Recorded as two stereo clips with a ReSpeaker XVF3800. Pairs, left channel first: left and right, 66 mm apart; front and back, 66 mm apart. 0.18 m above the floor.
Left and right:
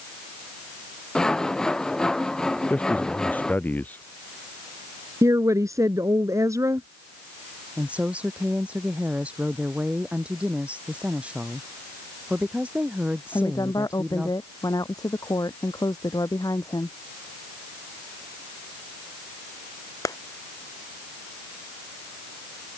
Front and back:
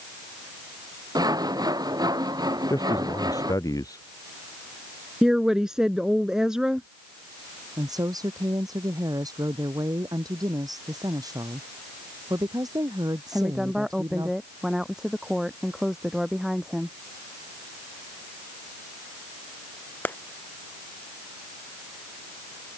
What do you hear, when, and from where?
1.1 s sawing: 170° left
2.7 s a man speaking: 30° left
5.2 s a woman speaking: 100° right
7.8 s a woman speaking: 160° right
13.3 s a woman speaking: 100° left
20.1 s a clap: 65° left